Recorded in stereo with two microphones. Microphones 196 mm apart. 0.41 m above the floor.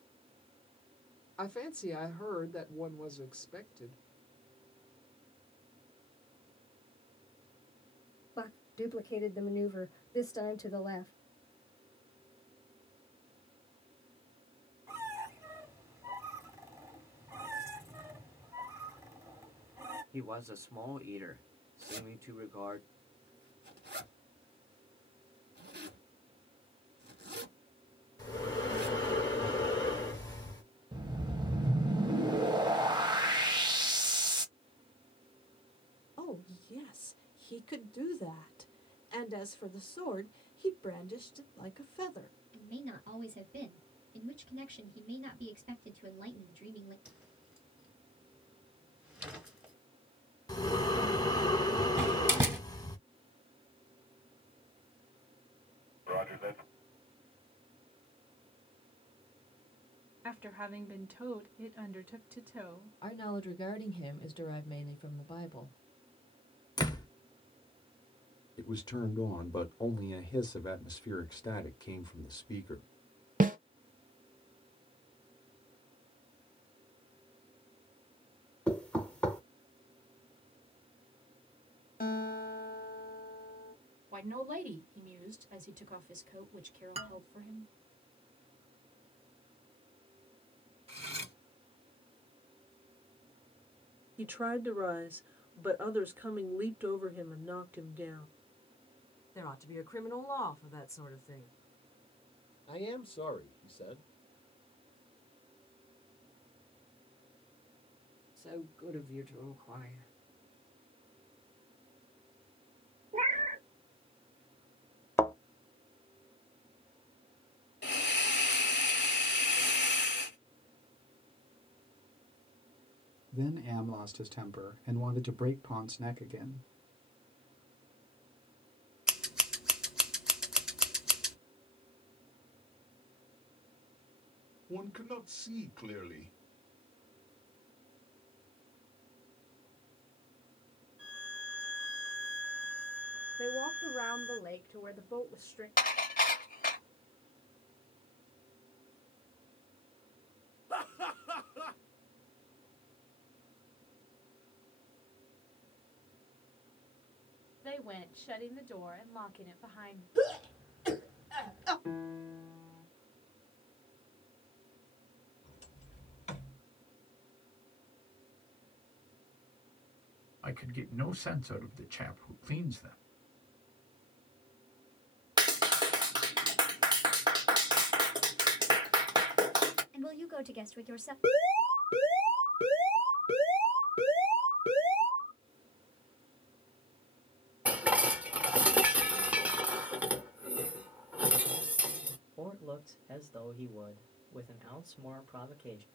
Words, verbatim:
I fancy I heard that one was expected. Buck duplicated the maneuver, this time to the left. He was a small eater, seeming to regard Oh, yes, he could do that. And as for the sword, he brandished it like a feather. It may not always have been, in which connection he may not be expected to enlighten the dreaming Link. Roger that. After having been towed, it undertook to tow. Our knowledge regarding him is derived mainly from the Bible. It was turned on, but only a hiss of atmospheric static came from the speaker. Why no lady, he mused as he took off his coat, which Carol held for him. He tried to rise, but others coming leaped over him and knocked him down. There ought to be a criminal law for that sort of thing. I am sorry, he said. So good of you to inquire. Then Am lost his temper and wanted to break Pon's neck again. One cannot see clearly. They walked around the lake to where the boat was straight. They went, shutting the door and locking it behind them. I could get no sense out of the chap who cleans them. And will you go to Guestwick yourself? Fort looked as though he would, with an ounce more provocation.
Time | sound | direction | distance
1.4 | a woman speaking | 5° left (ahead or behind) | 1.2 m
8.4 | a woman speaking | 20° left (ahead or behind) | 0.9 m
14.9 | a squeak | 15° right (ahead or behind) | 0.9 m
20.1 | a man speaking | 15° right (ahead or behind) | 0.8 m
21.8 | a zipper | 60° right (ahead or behind) | 1.0 m
28.2 | breathing | 20° left (ahead or behind) | 1.3 m
30.9 | a whoosh | 20° right (ahead or behind) | 0.7 m
36.2 | a woman speaking | 25° left (ahead or behind) | 0.9 m
42.5 | a woman speaking | 40° right (ahead or behind) | 1.8 m
47.0 | a whoosh | 5° right (ahead or behind) | 2 m
50.5 | breathing | 20° left (ahead or behind) | 0.7 m
52.0 | a door slam | 15° right (ahead or behind) | 1.8 m
56.1 | a man speaking | 45° right (ahead or behind) | 1.6 m
60.2 | a woman speaking | 10° right (ahead or behind) | 1.1 m
63.0 | a woman speaking | 25° left (ahead or behind) | 1.1 m
66.8 | a door slam | 20° left (ahead or behind) | 0.6 m
68.6 | a man speaking | 20° left (ahead or behind) | 1.2 m
73.4 | a snare drum | 45° right (ahead or behind) | 0.6 m
78.7 | knocking | 5° left (ahead or behind) | 0.7 m
82.0 | a guitar | 45° left (ahead or behind) | 0.7 m
84.1 | a woman speaking | 40° right (ahead or behind) | 1.9 m
87.0 | a man speaking | 30° right (ahead or behind) | 1.6 m
90.9 | cutlery clinking | 30° right (ahead or behind) | 1.3 m
94.2 | a woman speaking | 10° right (ahead or behind) | 0.8 m
99.3 | a woman speaking | 15° left (ahead or behind) | 1.0 m
102.7 | a man speaking | 25° left (ahead or behind) | 1.1 m
108.4 | a man speaking | centre (ahead or behind) | 1.0 m
113.1 | a cat meowing | 35° right (ahead or behind) | 0.7 m
115.2 | a thud | 10° left (ahead or behind) | 0.5 m
117.8 | a hiss | 60° left (ahead or behind) | 0.9 m
123.3 | a man speaking | 25° right (ahead or behind) | 0.9 m
129.1 | scissors | 5° right (ahead or behind) | 0.8 m
134.7 | a man speaking | 5° right (ahead or behind) | 1.5 m
141.0 | a violin | 10° right (ahead or behind) | 2.0 m
143.4 | a woman speaking | 15° left (ahead or behind) | 1.3 m
145.8 | dishes clattering | 45° left (ahead or behind) | 1.0 m
150.7 | laughter | 10° left (ahead or behind) | 0.8 m
157.6 | a woman speaking | 10° left (ahead or behind) | 1.0 m
160.2 | a shout | 5° right (ahead or behind) | 2 m
161.8 | a piano | 5° right (ahead or behind) | 1.9 m
165.4 | a sliding door | 35° left (ahead or behind) | 1.1 m
170.4 | a man speaking | 10° right (ahead or behind) | 2 m
175.4 | a clap | 20° right (ahead or behind) | 1.1 m
179.9 | a woman speaking | 5° right (ahead or behind) | 1.5 m
181.2 | an alarm | 30° left (ahead or behind) | 1.1 m
187.7 | dishes clattering | 5° right (ahead or behind) | 0.7 m
192.4 | a man speaking | 5° right (ahead or behind) | 1.1 m